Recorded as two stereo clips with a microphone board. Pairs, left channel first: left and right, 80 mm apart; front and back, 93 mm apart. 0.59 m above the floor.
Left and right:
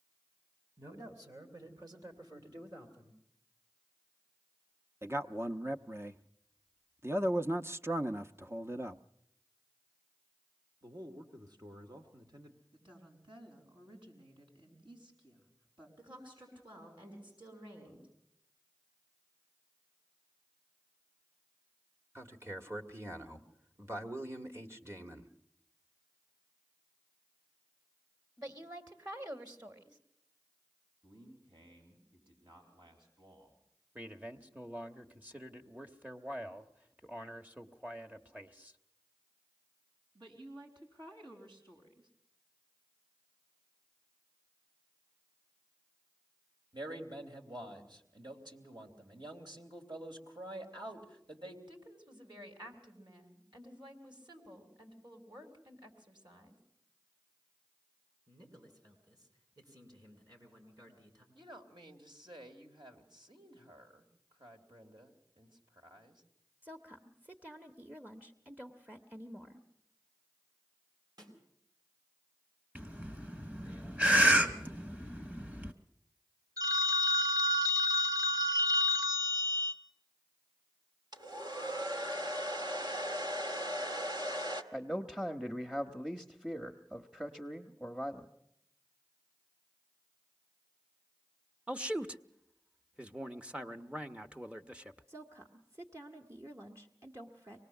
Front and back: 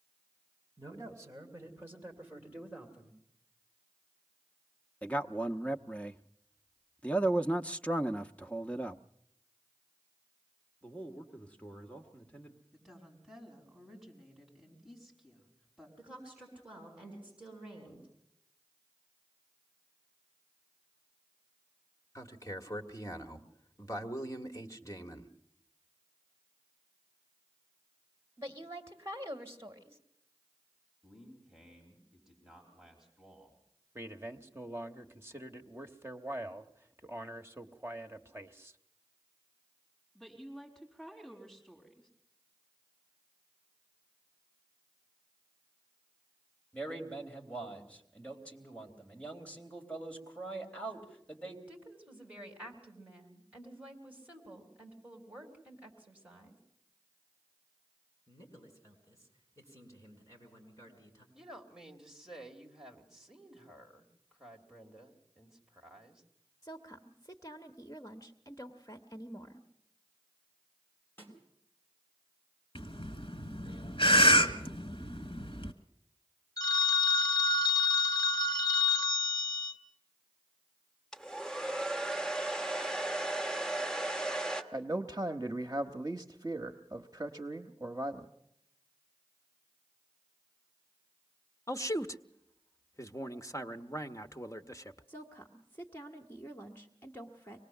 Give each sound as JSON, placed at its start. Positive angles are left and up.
{"t": 0.8, "sound": "a man speaking", "azimuth_deg": -130, "distance_m": 2.5}
{"t": 5.0, "sound": "a man speaking", "azimuth_deg": -65, "distance_m": 0.6}
{"t": 10.8, "sound": "a man speaking", "azimuth_deg": -75, "distance_m": 1.5}
{"t": 12.7, "sound": "a woman speaking", "azimuth_deg": -90, "distance_m": 5.5}
{"t": 16.0, "sound": "a woman speaking", "azimuth_deg": -100, "distance_m": 6.5}
{"t": 22.1, "sound": "a man speaking", "azimuth_deg": -45, "distance_m": 1.6}
{"t": 28.4, "sound": "a woman speaking", "azimuth_deg": -125, "distance_m": 2.5}
{"t": 31.0, "sound": "a man speaking", "azimuth_deg": -95, "distance_m": 3.5}
{"t": 34.0, "sound": "a man speaking", "azimuth_deg": -140, "distance_m": 1.2}
{"t": 40.1, "sound": "a woman speaking", "azimuth_deg": -85, "distance_m": 4.0}
{"t": 46.7, "sound": "a man speaking", "azimuth_deg": -75, "distance_m": 3.5}
{"t": 51.7, "sound": "a woman speaking", "azimuth_deg": -105, "distance_m": 4.0}
{"t": 58.3, "sound": "a man speaking", "azimuth_deg": -55, "distance_m": 5.0}
{"t": 61.4, "sound": "a woman speaking", "azimuth_deg": -95, "distance_m": 2.5}
{"t": 66.6, "sound": "a woman speaking", "azimuth_deg": -30, "distance_m": 1.1}
{"t": 71.2, "sound": "a snare drum", "azimuth_deg": -65, "distance_m": 4.0}
{"t": 72.8, "sound": "breathing", "azimuth_deg": -20, "distance_m": 1.2}
{"t": 76.6, "sound": "a phone ringing", "azimuth_deg": -50, "distance_m": 1.4}
{"t": 81.1, "sound": "a hair dryer", "azimuth_deg": -85, "distance_m": 1.3}
{"t": 84.7, "sound": "a man speaking", "azimuth_deg": -165, "distance_m": 1.0}
{"t": 91.7, "sound": "a man speaking", "azimuth_deg": -25, "distance_m": 0.8}
{"t": 95.1, "sound": "a woman speaking", "azimuth_deg": -55, "distance_m": 1.4}